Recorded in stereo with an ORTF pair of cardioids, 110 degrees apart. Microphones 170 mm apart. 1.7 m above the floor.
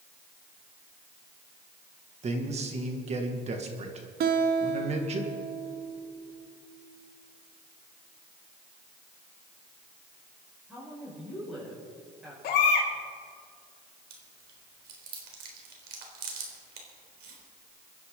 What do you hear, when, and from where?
2.2 s a man speaking: 35° right, 2.5 m
4.2 s a guitar: 60° right, 1.3 m
10.7 s a woman speaking: straight ahead, 6.5 m
12.4 s a baby crying: 65° left, 2.5 m
14.1 s chewing: 65° right, 3.5 m